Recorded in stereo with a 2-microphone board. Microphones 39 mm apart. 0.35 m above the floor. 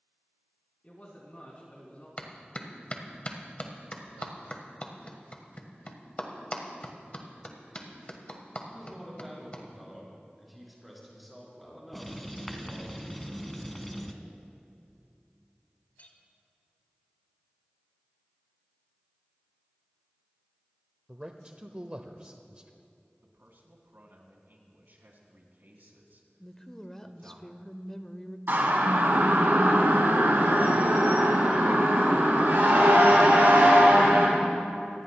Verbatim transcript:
It wasn't much, but it was okay. He was not a bad-looking fellow, and he expressed himself well enough to draw attention. Correct to the letter, said Mister The personal pronoun in English has three cases. In the cooler atmosphere, her memory recalled.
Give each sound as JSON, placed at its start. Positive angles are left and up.
{"t": 0.8, "sound": "a man speaking", "side_deg": 40, "distance_m": 4.0}
{"t": 2.2, "sound": "a clap", "side_deg": 35, "distance_m": 1.7}
{"t": 8.6, "sound": "a man speaking", "side_deg": 0, "distance_m": 6.0}
{"t": 11.9, "sound": "writing", "side_deg": 5, "distance_m": 1.4}
{"t": 16.0, "sound": "a clink", "side_deg": 50, "distance_m": 1.8}
{"t": 21.1, "sound": "a man speaking", "side_deg": -30, "distance_m": 0.9}
{"t": 23.2, "sound": "a man speaking", "side_deg": -60, "distance_m": 3.0}
{"t": 26.4, "sound": "a woman speaking", "side_deg": 15, "distance_m": 0.8}
{"t": 28.5, "sound": "a siren", "side_deg": -65, "distance_m": 2.5}